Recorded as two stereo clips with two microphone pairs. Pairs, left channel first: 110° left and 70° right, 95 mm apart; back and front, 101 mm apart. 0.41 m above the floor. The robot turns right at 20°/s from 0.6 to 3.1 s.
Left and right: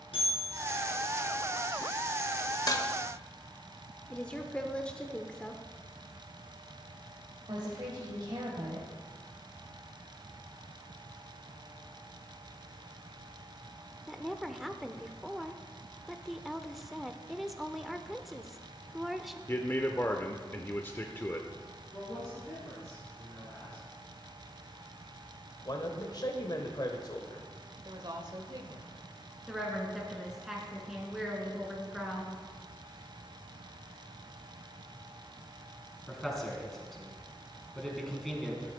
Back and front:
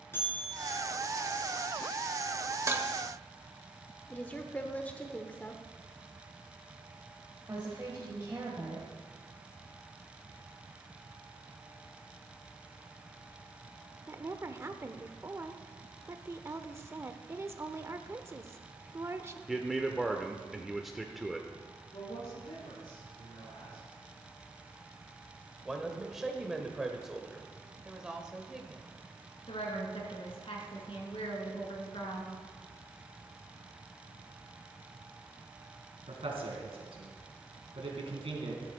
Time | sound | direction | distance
0.1 | a bell | 120° left | 7.5 m
2.7 | dishes clattering | 65° left | 0.9 m
4.1 | a woman speaking | 155° left | 1.0 m
7.5 | a woman speaking | 50° right | 2.5 m
14.1 | a woman speaking | 15° left | 0.8 m
19.5 | a man speaking | 90° left | 0.9 m
21.9 | a man speaking | 175° right | 5.5 m
25.6 | a man speaking | 90° left | 1.3 m
27.9 | a woman speaking | 75° right | 1.6 m
29.5 | a woman speaking | 155° right | 4 m
36.1 | a man speaking | 20° left | 3.5 m